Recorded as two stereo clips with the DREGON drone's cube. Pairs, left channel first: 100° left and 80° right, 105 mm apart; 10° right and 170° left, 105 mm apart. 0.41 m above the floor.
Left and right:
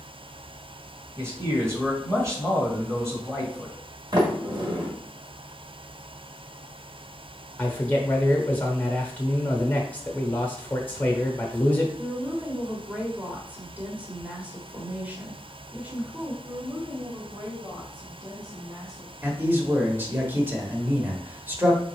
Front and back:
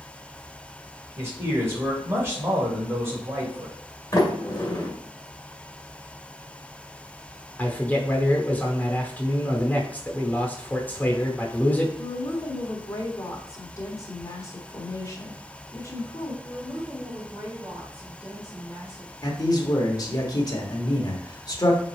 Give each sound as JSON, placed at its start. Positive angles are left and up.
{"t": 1.2, "sound": "a man speaking", "azimuth_deg": -130, "distance_m": 2.0}
{"t": 4.1, "sound": "a sliding door", "azimuth_deg": -60, "distance_m": 1.7}
{"t": 7.6, "sound": "a man speaking", "azimuth_deg": 45, "distance_m": 0.9}
{"t": 12.0, "sound": "a woman speaking", "azimuth_deg": -25, "distance_m": 1.0}
{"t": 16.4, "sound": "a woman speaking", "azimuth_deg": -110, "distance_m": 2.0}
{"t": 19.2, "sound": "a man speaking", "azimuth_deg": -25, "distance_m": 1.0}